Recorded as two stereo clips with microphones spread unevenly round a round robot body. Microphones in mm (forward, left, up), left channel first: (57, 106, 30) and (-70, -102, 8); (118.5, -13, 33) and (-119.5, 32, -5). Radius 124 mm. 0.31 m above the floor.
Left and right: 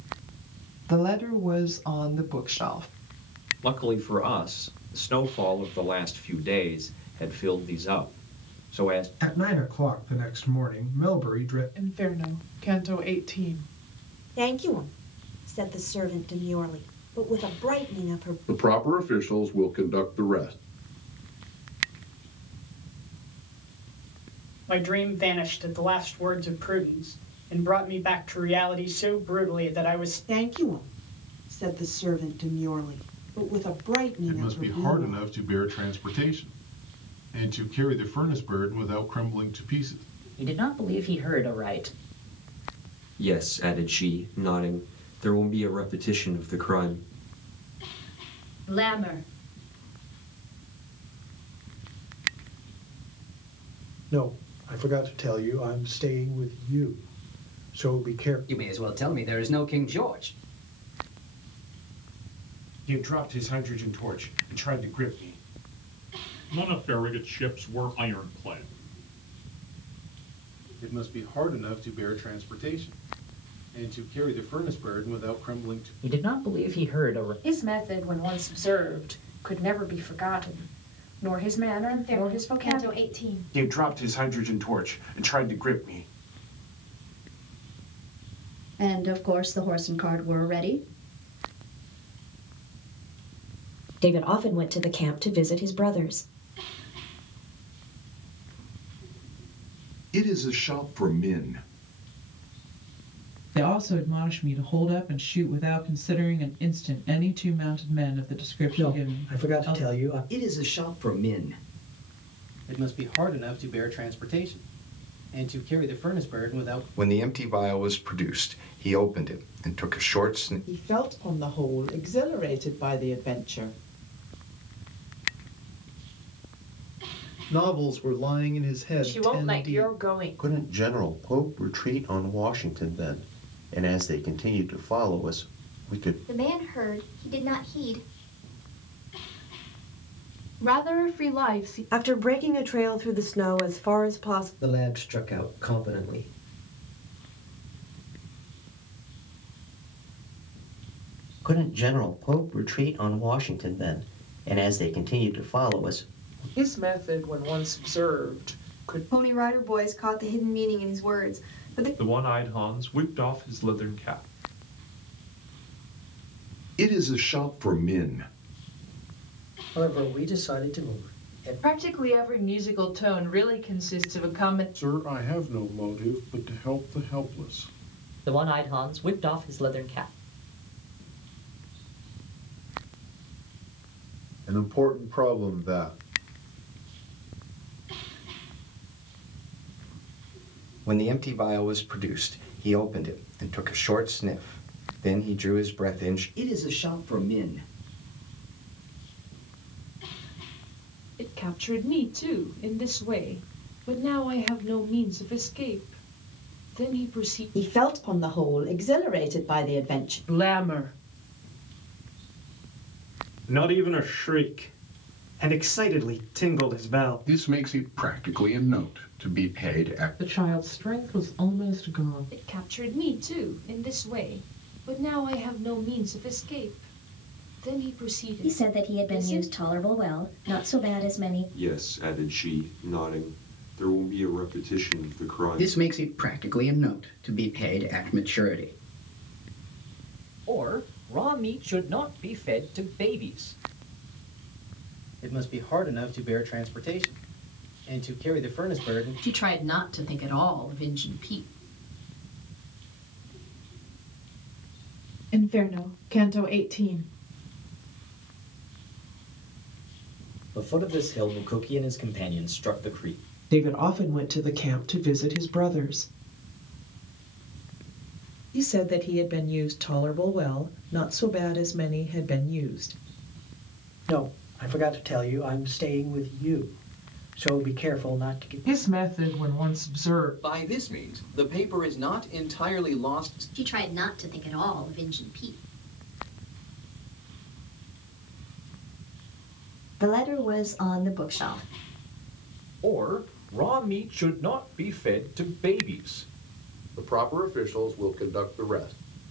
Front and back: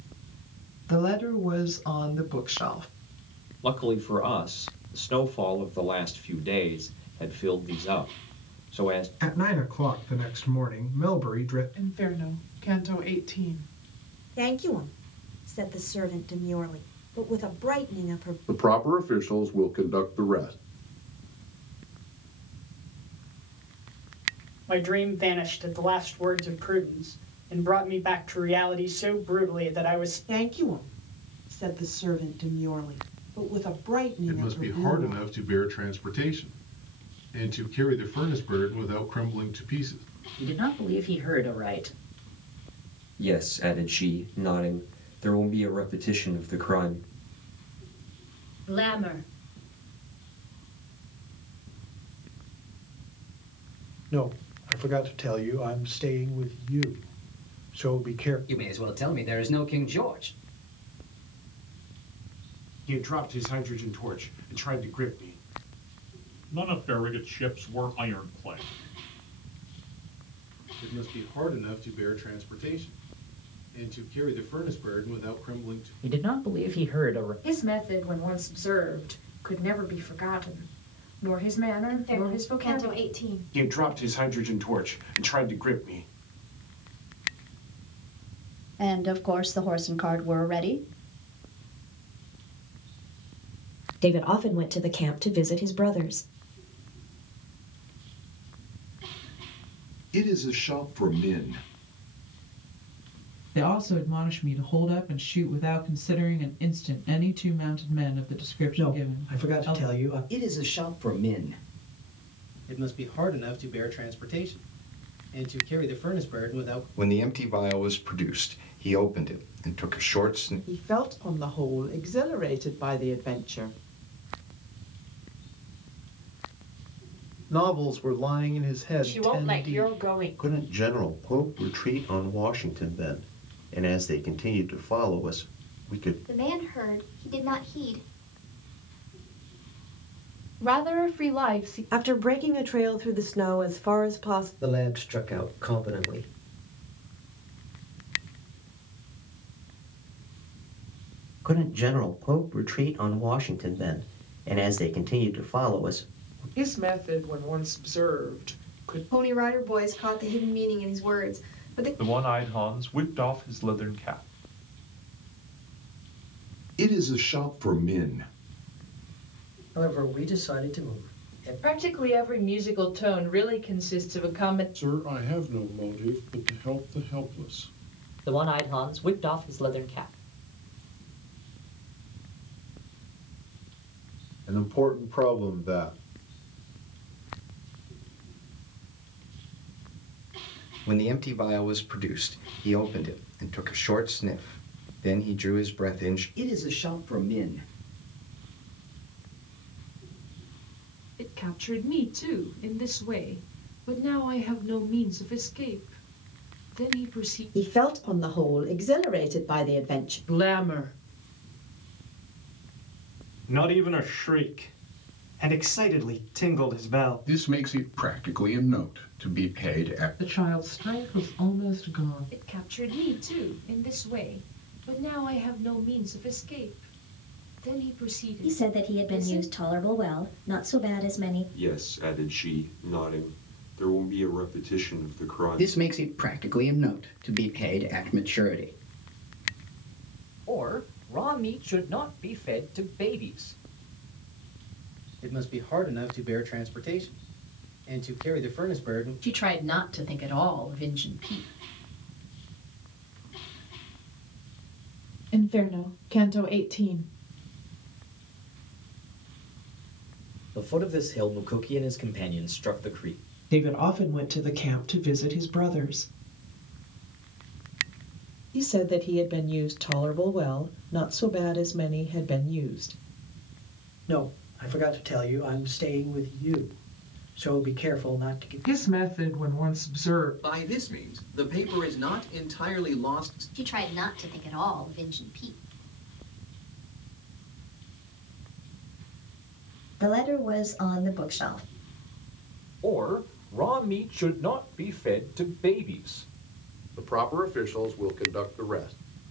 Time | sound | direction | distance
0.9 | a woman speaking | 45° right | 2 m
3.6 | a man speaking | 50° left | 1.0 m
9.2 | a man speaking | 10° right | 3 m
11.8 | a woman speaking | 40° right | 1.2 m
14.4 | a woman speaking | 15° left | 0.9 m
18.5 | a man speaking | 70° left | 0.9 m
24.7 | a man speaking | 105° left | 1.8 m
30.3 | a woman speaking | 160° right | 1.6 m
34.3 | a man speaking | 40° right | 3 m
40.4 | a man speaking | 25° right | 2 m
43.2 | a man speaking | 45° left | 1.7 m
48.7 | a woman speaking | 25° left | 1.8 m
54.1 | a man speaking | 140° right | 0.9 m
58.5 | a man speaking | 20° right | 2.5 m
62.9 | a man speaking | 5° right | 2.5 m
66.5 | a man speaking | 50° left | 1.6 m
70.8 | a man speaking | 10° right | 2.5 m
76.0 | a man speaking | 125° left | 0.9 m
77.4 | a woman speaking | 30° right | 2.5 m
81.9 | a woman speaking | 5° left | 2.5 m
83.5 | a man speaking | 20° right | 1.9 m
88.8 | a woman speaking | 110° right | 1.1 m
94.0 | a woman speaking | 20° left | 1.0 m
100.1 | a man speaking | 30° right | 1.9 m
103.5 | a woman speaking | 60° right | 1.6 m
108.8 | a man speaking | 5° left | 2.5 m
110.3 | a man speaking | 60° left | 1.5 m
112.7 | a man speaking | 45° right | 2 m
117.0 | a man speaking | 45° right | 1.1 m
120.7 | a woman speaking | 90° left | 1.1 m
127.5 | a man speaking | 85° left | 0.9 m
129.0 | a woman speaking | 175° right | 1.5 m
130.4 | a man speaking | 65° right | 1.0 m
136.3 | a woman speaking | 15° left | 2.0 m
140.6 | a woman speaking | 95° left | 1.2 m
141.9 | a woman speaking | 140° left | 0.9 m
144.6 | a man speaking | 90° left | 1.7 m
151.4 | a man speaking | 115° left | 1.4 m
156.6 | a woman speaking | straight behind | 1.1 m
159.1 | a woman speaking | 25° right | 2 m
162.0 | a man speaking | 85° left | 1.3 m
166.8 | a man speaking | 170° left | 1.2 m
169.8 | a man speaking | 10° right | 1.5 m
171.6 | a woman speaking | 30° left | 1.8 m
174.8 | a man speaking | 140° left | 1.1 m
178.3 | a man speaking | 80° right | 1.1 m
184.5 | a man speaking | 75° right | 1.2 m
190.9 | a man speaking | 50° right | 1.4 m
196.4 | a man speaking | straight ahead | 2 m
201.2 | a woman speaking | 5° right | 1.4 m
207.6 | a woman speaking | 30° left | 1.3 m
210.3 | a woman speaking | 25° right | 1.0 m
213.5 | a man speaking | 10° right | 2.5 m
217.3 | a man speaking | 40° right | 2.0 m
220.2 | a woman speaking | 45° right | 2.5 m
222.3 | a woman speaking | 65° right | 1.7 m
228.4 | a woman speaking | straight ahead | 1.6 m
231.5 | a man speaking | 15° right | 2.5 m
235.6 | a man speaking | 40° left | 1.1 m
240.5 | a man speaking | 70° right | 1.2 m
245.2 | a man speaking | 115° left | 1.6 m
249.2 | a woman speaking | 30° left | 1.8 m
255.3 | a woman speaking | 45° left | 0.9 m
260.6 | a man speaking | 20° left | 1.6 m
263.5 | a woman speaking | 70° right | 1.6 m
268.5 | a woman speaking | 55° left | 0.9 m
274.1 | a man speaking | 30° right | 1.2 m
278.7 | a woman speaking | 35° right | 3 m
280.4 | a man speaking | 5° right | 1.4 m
283.6 | a woman speaking | 5° right | 2.5 m
290.0 | a woman speaking | 25° left | 1.7 m
292.8 | a man speaking | 100° right | 1.0 m
297.0 | a man speaking | 125° right | 1.0 m